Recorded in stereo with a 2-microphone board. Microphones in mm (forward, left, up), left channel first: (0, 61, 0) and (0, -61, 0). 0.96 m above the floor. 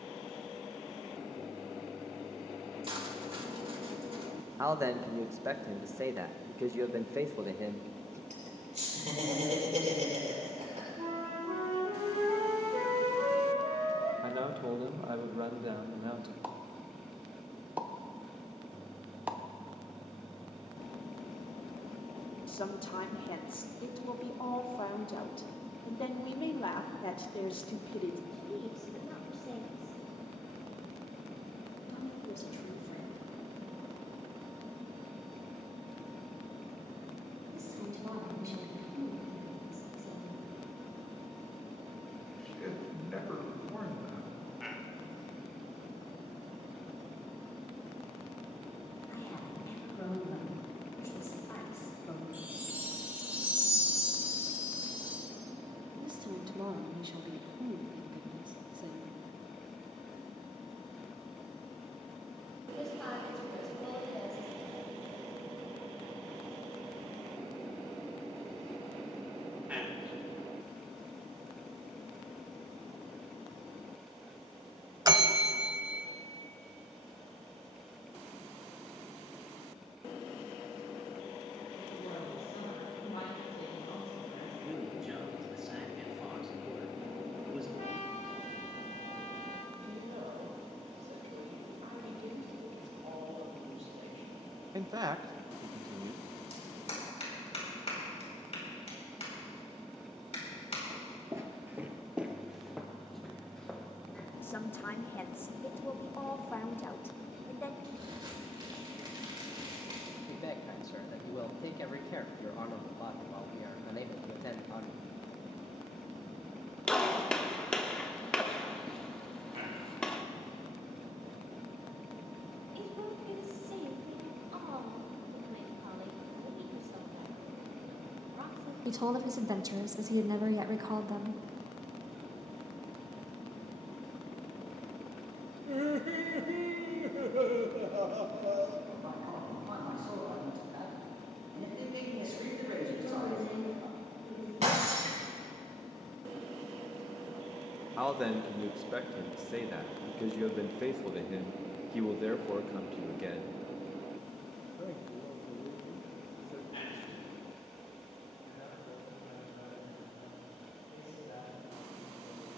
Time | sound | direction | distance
2.8 | cutlery clinking | 45° right (ahead or behind) | 1.7 m
4.6 | a man speaking | 25° right (ahead or behind) | 0.6 m
8.3 | laughter | 75° right (ahead or behind) | 6 m
11.0 | a flute | 55° right (ahead or behind) | 4 m
14.2 | a man speaking | 45° right (ahead or behind) | 0.9 m
16.4 | a pop | 15° right (ahead or behind) | 0.8 m
22.5 | a woman speaking | 45° left (ahead or behind) | 1.1 m
28.3 | a woman speaking | 5° left (ahead or behind) | 0.9 m
31.9 | a woman speaking | 60° left (ahead or behind) | 2 m
37.5 | a woman speaking | 30° right (ahead or behind) | 4.5 m
42.3 | a man speaking | 5° left (ahead or behind) | 3.5 m
44.6 | a man speaking | 5° right (ahead or behind) | 2 m
49.1 | a woman speaking | 25° left (ahead or behind) | 3 m
52.3 | a chime | 15° right (ahead or behind) | 4.5 m
56.0 | a woman speaking | 40° right (ahead or behind) | 1.0 m
62.8 | a woman speaking | 5° left (ahead or behind) | 5 m
69.7 | a man speaking | 15° right (ahead or behind) | 1.2 m
75.0 | a bell | 30° right (ahead or behind) | 1.0 m
81.8 | a woman speaking | 80° left | 3.5 m
84.6 | a man speaking | 5° right (ahead or behind) | 2 m
87.8 | a trumpet | 70° left (ahead or behind) | 1.3 m
89.7 | a woman speaking | 85° right | 4.5 m
94.7 | a man speaking | 35° right (ahead or behind) | 0.5 m
96.5 | a clap | 60° left (ahead or behind) | 4 m
100.9 | footsteps | 35° right (ahead or behind) | 1.1 m
104.4 | a woman speaking | 15° left (ahead or behind) | 0.7 m
107.8 | a crack | 40° right (ahead or behind) | 3.5 m
110.3 | a man speaking | 30° left (ahead or behind) | 0.8 m
116.9 | a gunshot | 5° left (ahead or behind) | 1.2 m
119.5 | a man speaking | 55° right (ahead or behind) | 1.4 m
122.8 | a woman speaking | 65° right (ahead or behind) | 1.3 m
128.8 | a woman speaking | 30° right (ahead or behind) | 0.6 m
135.7 | laughter | 70° right (ahead or behind) | 1.0 m
138.9 | a man speaking | 45° right (ahead or behind) | 5 m
142.9 | a woman speaking | 70° left (ahead or behind) | 3.5 m
144.6 | breaking glass | 80° right | 5.5 m
148.0 | a man speaking | 5° right (ahead or behind) | 0.7 m
154.8 | a man speaking | 25° left (ahead or behind) | 0.8 m
156.7 | a man speaking | 50° left (ahead or behind) | 6.5 m
158.4 | a man speaking | 75° left (ahead or behind) | 6.5 m